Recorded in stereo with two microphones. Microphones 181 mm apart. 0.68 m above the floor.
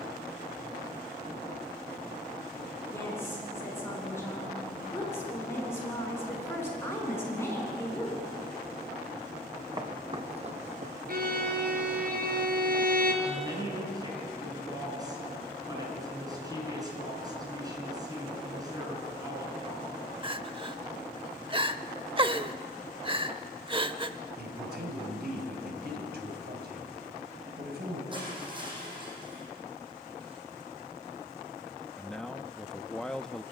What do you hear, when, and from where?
2.9 s a woman speaking: 15° left (ahead or behind), 7 m
9.7 s footsteps: 25° right (ahead or behind), 1.7 m; by 10.9 s 50° right (ahead or behind), 0.9 m
11.1 s a violin: 60° right (ahead or behind), 2.5 m
13.2 s a woman speaking: 20° right (ahead or behind), 7.5 m
20.2 s crying: 30° right (ahead or behind), 0.7 m
24.4 s a man speaking: 75° right (ahead or behind), 4 m
28.1 s crushing: 30° right (ahead or behind), 7.5 m
32.0 s a man speaking: 5° left (ahead or behind), 0.5 m